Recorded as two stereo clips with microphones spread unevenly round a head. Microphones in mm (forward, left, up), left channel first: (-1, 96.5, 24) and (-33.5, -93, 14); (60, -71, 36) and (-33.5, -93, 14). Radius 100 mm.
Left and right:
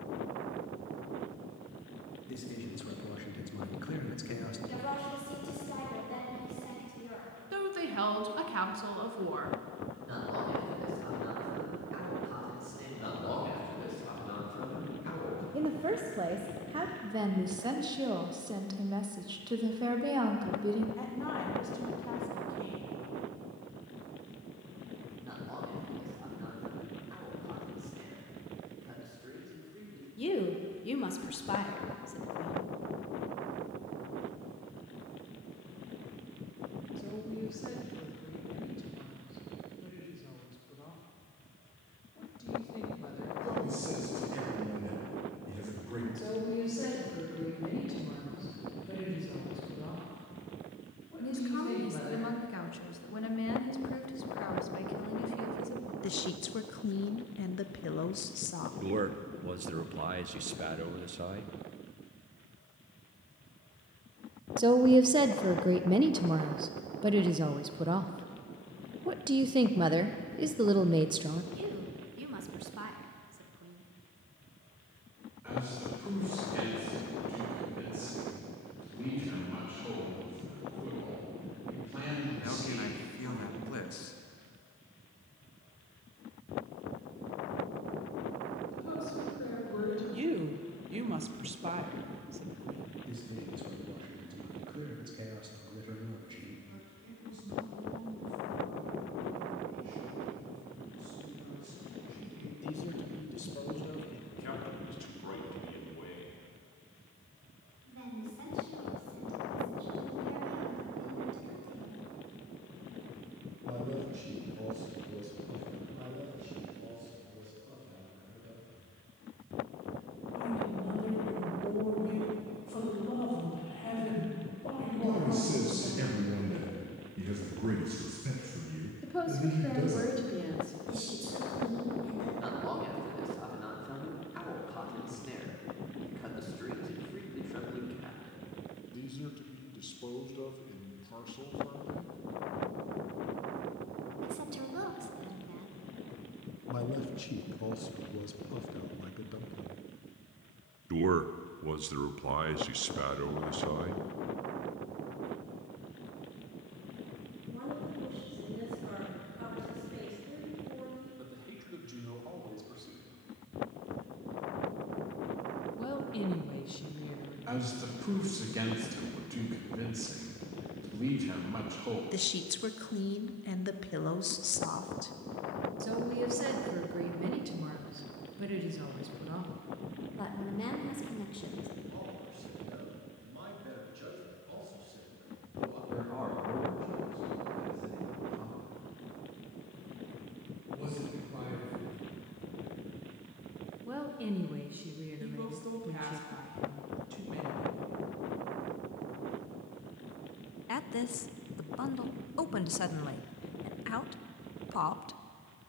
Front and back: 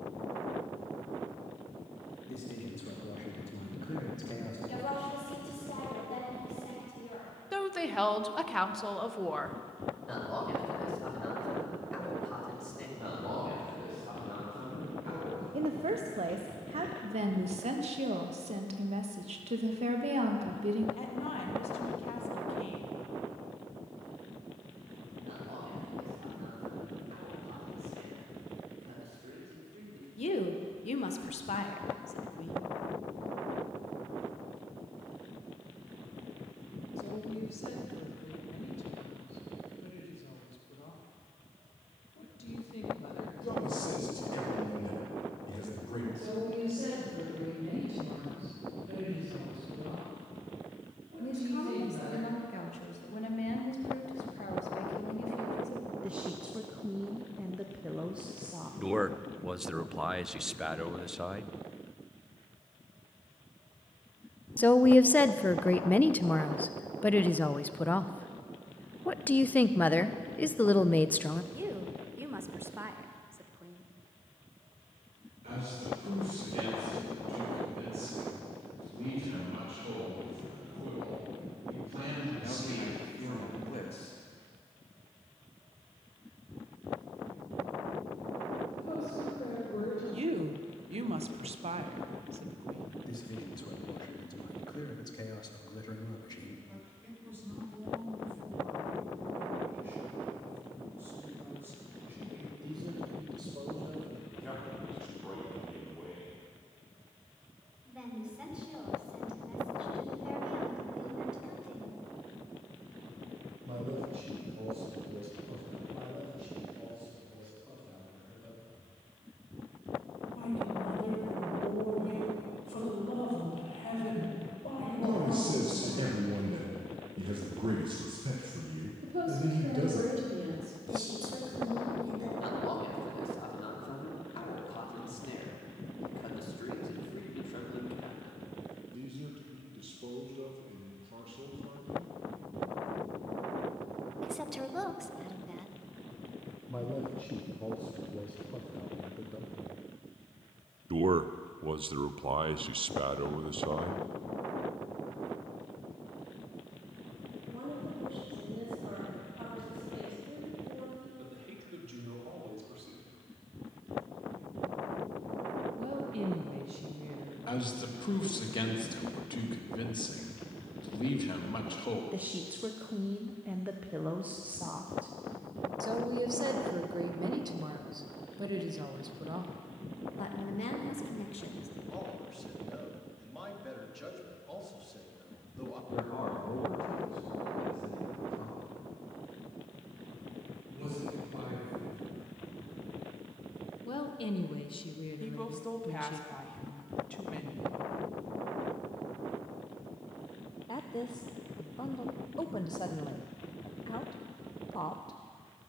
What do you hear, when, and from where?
2.3 s a man speaking: 40° left, 2.5 m; by 4.6 s 95° left, 1.7 m
4.7 s a woman speaking: 30° left, 5.5 m
7.5 s a woman speaking: 75° right, 1.3 m
10.1 s a man speaking: 70° right, 7 m
13.0 s a man speaking: 135° left, 7 m
15.5 s a woman speaking: 165° right, 0.8 m
17.0 s a woman speaking: 170° right, 1.5 m
21.0 s a woman speaking: 5° left, 2.5 m
25.2 s a man speaking: 170° right, 5 m
30.2 s a woman speaking: 20° left, 1.3 m
37.0 s a woman speaking: 5° left, 2.5 m
43.4 s a man speaking: 20° right, 5 m
46.1 s a woman speaking: 150° left, 6.5 m
51.2 s a woman speaking: 50° left, 1.5 m
56.0 s a woman speaking: 115° left, 0.5 m
58.8 s a man speaking: 65° right, 0.5 m
64.6 s a woman speaking: 35° right, 0.5 m
71.5 s a woman speaking: 95° right, 1.3 m
75.4 s a man speaking: straight behind, 7 m
82.4 s a man speaking: 60° left, 1.5 m
88.7 s a woman speaking: 65° left, 5 m
90.1 s a woman speaking: 160° right, 1.0 m
93.1 s a man speaking: 30° right, 2.5 m
96.7 s a woman speaking: 95° right, 7.5 m
102.6 s a man speaking: 135° left, 2 m
104.3 s a man speaking: 100° left, 3 m
107.8 s a woman speaking: 85° right, 5 m
113.6 s a man speaking: 155° right, 8 m
115.9 s a man speaking: 75° right, 8 m
120.3 s a woman speaking: 20° left, 6.5 m
125.0 s a man speaking: 140° right, 2.0 m
129.0 s a woman speaking: 165° left, 3 m
130.9 s a woman speaking: 120° right, 6 m
132.4 s a man speaking: 5° right, 3 m
138.9 s a man speaking: 150° left, 1.7 m
144.2 s a woman speaking: 80° right, 1.5 m
146.7 s a man speaking: 95° left, 0.9 m
150.9 s a man speaking: 130° right, 0.5 m
157.5 s a woman speaking: 135° right, 3.5 m
161.2 s a man speaking: 170° right, 2.5 m
165.8 s a woman speaking: 145° left, 1.3 m
167.5 s a man speaking: 25° right, 2.5 m
172.1 s a woman speaking: 115° left, 1.0 m
175.8 s a woman speaking: 125° right, 1.8 m
180.2 s a woman speaking: 15° left, 1.7 m
181.9 s a man speaking: 75° right, 3 m
185.9 s a man speaking: 10° right, 2.5 m
190.7 s a man speaking: 165° right, 8.5 m
193.8 s a woman speaking: 20° right, 1.5 m
195.2 s a woman speaking: 65° right, 2.5 m
200.7 s a woman speaking: 80° left, 0.6 m